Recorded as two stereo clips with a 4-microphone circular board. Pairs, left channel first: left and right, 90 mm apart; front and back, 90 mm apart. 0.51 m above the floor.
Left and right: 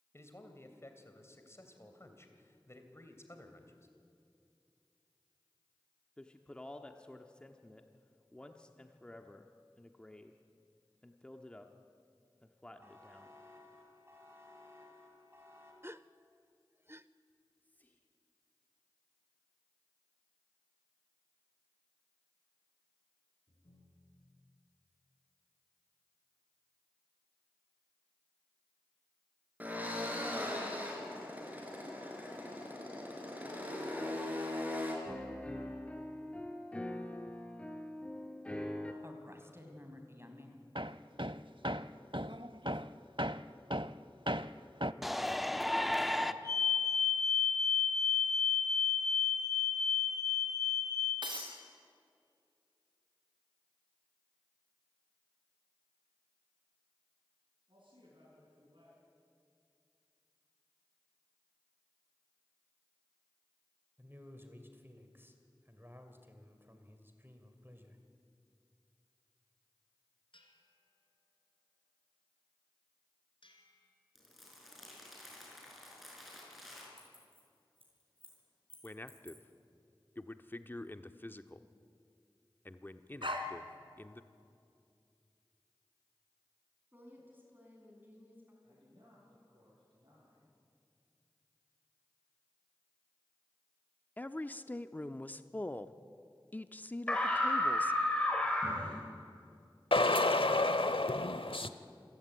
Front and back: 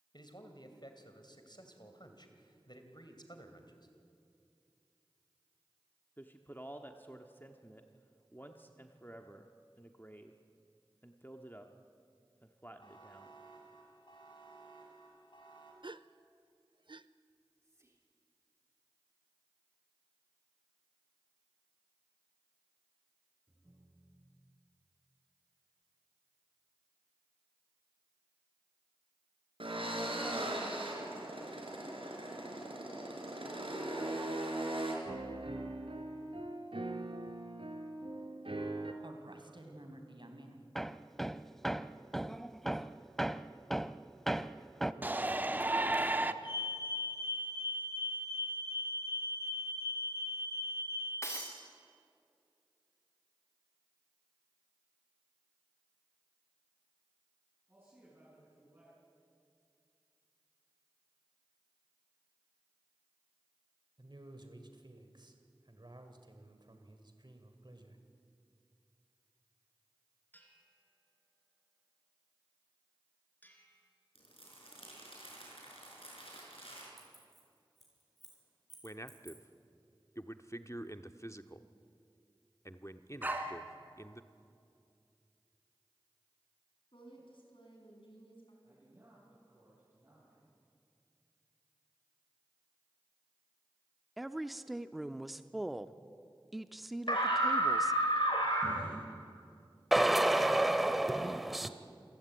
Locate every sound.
0.1 s a man speaking: 35° left, 2.5 m
6.2 s a man speaking: 30° left, 1.0 m
12.8 s a buzzer: 30° right, 4.5 m
15.8 s a gasp: 150° right, 0.5 m
17.3 s whispering: 145° left, 1.4 m
23.5 s a ringtone: 105° left, 5 m
29.6 s a drill: 160° right, 4 m
35.0 s a piano: 165° left, 1.8 m
39.0 s a woman speaking: 150° right, 3 m
40.8 s hammering: 85° right, 0.5 m
45.0 s a shout: 175° right, 0.9 m
46.4 s a fire alarm: 30° left, 9 m
51.2 s breaking glass: 60° right, 3.5 m
57.7 s a man speaking: 115° right, 6.5 m
64.0 s a man speaking: 155° right, 2 m
70.3 s a bell: 70° left, 3 m
74.2 s crumpling: straight ahead, 6 m
77.0 s keys jangling: 90° right, 6 m
78.8 s a man speaking: 35° left, 0.9 m
83.2 s a dog barking: 110° right, 2.5 m
86.9 s a woman speaking: 20° right, 4.5 m
88.6 s a man speaking: 125° right, 9.5 m
94.2 s a woman speaking: 95° left, 0.6 m
97.1 s a scream: 15° left, 2 m
99.9 s a drill: 90° left, 0.9 m